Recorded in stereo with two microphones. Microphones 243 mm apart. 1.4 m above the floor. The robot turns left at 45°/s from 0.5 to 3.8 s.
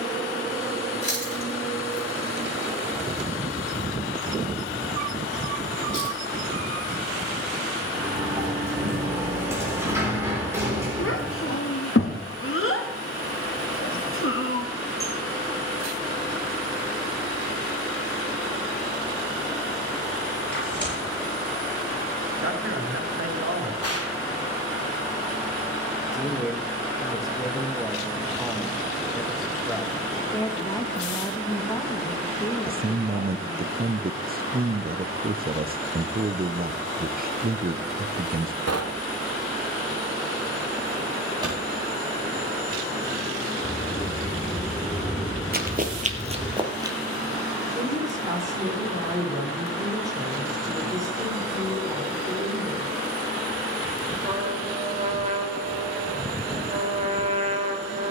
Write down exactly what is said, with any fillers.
Same moment, the convict screamed at a close of us and hurled a rock which splintered up against it. Indians fascinated by running in the trains to a distant field of the river.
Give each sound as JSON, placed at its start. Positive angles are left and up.
{"t": 1.0, "sound": "chewing", "side_deg": -75, "distance_m": 4.5}
{"t": 7.9, "sound": "a sliding door", "side_deg": -10, "distance_m": 3.5}
{"t": 11.0, "sound": "a child speaking", "side_deg": 55, "distance_m": 1.1}
{"t": 15.0, "sound": "dishes clattering", "side_deg": 10, "distance_m": 8.0}
{"t": 20.5, "sound": "tearing paper", "side_deg": 45, "distance_m": 7.0}
{"t": 22.4, "sound": "a man speaking", "side_deg": -65, "distance_m": 2.0}
{"t": 23.8, "sound": "a gunshot", "side_deg": 70, "distance_m": 1.3}
{"t": 26.0, "sound": "a man speaking", "side_deg": 0, "distance_m": 1.5}
{"t": 30.3, "sound": "a woman speaking", "side_deg": 15, "distance_m": 2.0}
{"t": 32.6, "sound": "a man speaking", "side_deg": -40, "distance_m": 0.5}
{"t": 38.7, "sound": "knocking", "side_deg": -80, "distance_m": 0.7}
{"t": 41.4, "sound": "a pop", "side_deg": -15, "distance_m": 6.0}
{"t": 43.6, "sound": "a sliding door", "side_deg": 10, "distance_m": 1.1}
{"t": 45.5, "sound": "running footsteps", "side_deg": -40, "distance_m": 1.7}
{"t": 47.8, "sound": "a woman speaking", "side_deg": -15, "distance_m": 5.5}
{"t": 54.2, "sound": "a trumpet", "side_deg": -25, "distance_m": 1.5}